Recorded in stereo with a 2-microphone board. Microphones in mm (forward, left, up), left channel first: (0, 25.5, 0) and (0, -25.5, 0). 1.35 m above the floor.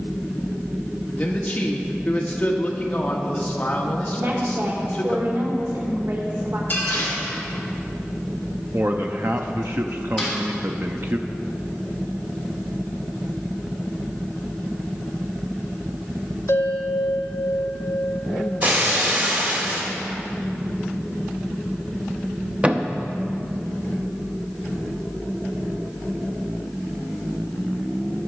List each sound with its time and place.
1.2 s a man speaking: 25° left (ahead or behind), 1.6 m
4.2 s a woman speaking: 75° right (ahead or behind), 3 m
6.7 s dishes clattering: 40° left (ahead or behind), 2.5 m
8.7 s a man speaking: 55° right (ahead or behind), 0.7 m
10.2 s a snare drum: 5° left (ahead or behind), 3 m
16.5 s a bell: 60° left (ahead or behind), 1.2 m
18.6 s breaking glass: 40° right (ahead or behind), 1.7 m
22.6 s a thud: 25° right (ahead or behind), 0.7 m